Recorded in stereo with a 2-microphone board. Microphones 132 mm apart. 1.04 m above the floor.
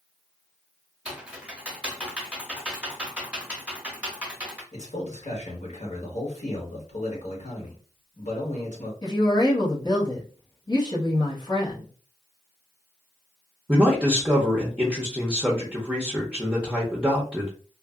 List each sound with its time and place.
1.1 s typing on a keyboard: 10° right (ahead or behind), 0.8 m
4.7 s a man speaking: 65° left (ahead or behind), 1.2 m
9.0 s a woman speaking: 30° left (ahead or behind), 1.1 m
13.7 s a man speaking: 10° right (ahead or behind), 0.6 m